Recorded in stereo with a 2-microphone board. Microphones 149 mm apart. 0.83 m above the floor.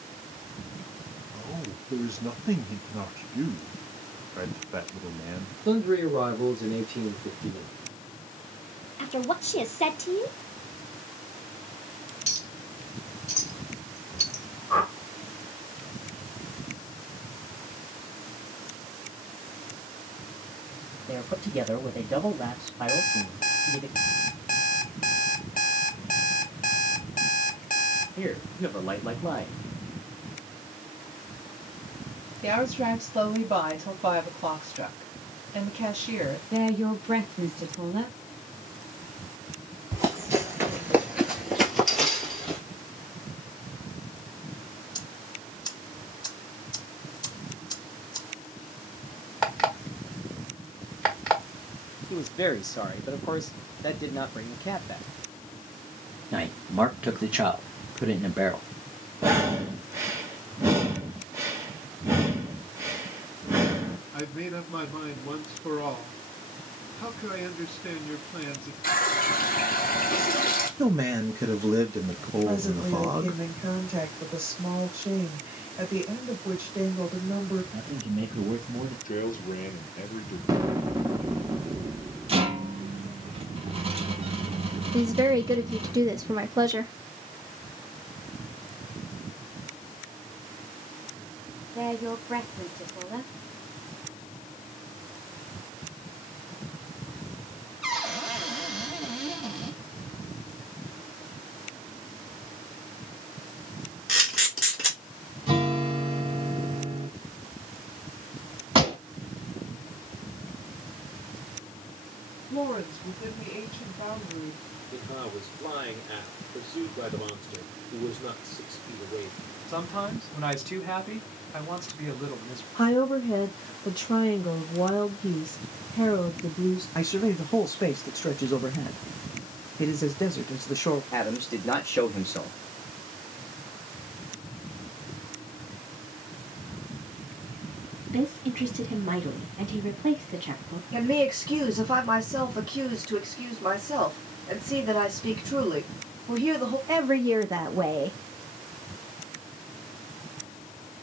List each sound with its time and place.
1.3 s a man speaking: 20° right (ahead or behind), 0.6 m
5.7 s a man speaking: 40° right (ahead or behind), 1.1 m
9.0 s a woman speaking: 45° left (ahead or behind), 0.6 m
12.3 s a clink: 50° left (ahead or behind), 1.2 m
14.7 s a whoosh: 20° left (ahead or behind), 1.0 m
21.1 s a man speaking: 20° right (ahead or behind), 1.0 m
22.9 s an alarm clock: 65° left (ahead or behind), 0.6 m
28.2 s a man speaking: 15° left (ahead or behind), 1.0 m
32.4 s a woman speaking: 50° right (ahead or behind), 1.5 m
36.5 s a woman speaking: 35° right (ahead or behind), 0.8 m
39.9 s running footsteps: 20° right (ahead or behind), 1.0 m; by 42.6 s 5° left (ahead or behind), 1.3 m
45.0 s ticking: 30° left (ahead or behind), 0.7 m
49.4 s an alarm clock: 5° left (ahead or behind), 1.1 m
52.1 s a man speaking: 25° left (ahead or behind), 0.6 m
56.3 s a man speaking: 10° right (ahead or behind), 0.8 m
59.2 s breathing: 20° right (ahead or behind), 0.7 m
64.1 s a man speaking: 5° left (ahead or behind), 1.6 m
68.8 s a running tap: 75° left (ahead or behind), 0.6 m
70.8 s a man speaking: 20° right (ahead or behind), 0.5 m
72.5 s a woman speaking: 15° right (ahead or behind), 2.0 m
77.7 s a man speaking: 45° right (ahead or behind), 0.8 m
79.0 s a man speaking: 60° left (ahead or behind), 0.7 m
80.5 s an explosion: 25° right (ahead or behind), 0.6 m
82.3 s a rattle: 40° right (ahead or behind), 0.5 m
84.9 s a woman speaking: 25° right (ahead or behind), 0.5 m
91.8 s a woman speaking: 15° right (ahead or behind), 1.2 m
97.8 s a cupboard door: 5° right (ahead or behind), 0.9 m
104.1 s a camera shutter: 5° right (ahead or behind), 2.0 m
105.5 s a guitar: 40° right (ahead or behind), 1.1 m
108.8 s a pop: 35° right (ahead or behind), 1.3 m
112.5 s a woman speaking: 55° left (ahead or behind), 1.5 m
114.9 s a man speaking: 20° right (ahead or behind), 1.9 m
119.7 s a man speaking: centre (ahead or behind), 1.6 m
122.8 s a woman speaking: 30° left (ahead or behind), 0.6 m
127.0 s a man speaking: 20° left (ahead or behind), 0.6 m
131.1 s a man speaking: 20° left (ahead or behind), 0.9 m
138.1 s a woman speaking: 50° right (ahead or behind), 1.4 m
140.9 s a woman speaking: 25° right (ahead or behind), 1.4 m
146.9 s a woman speaking: 25° right (ahead or behind), 0.6 m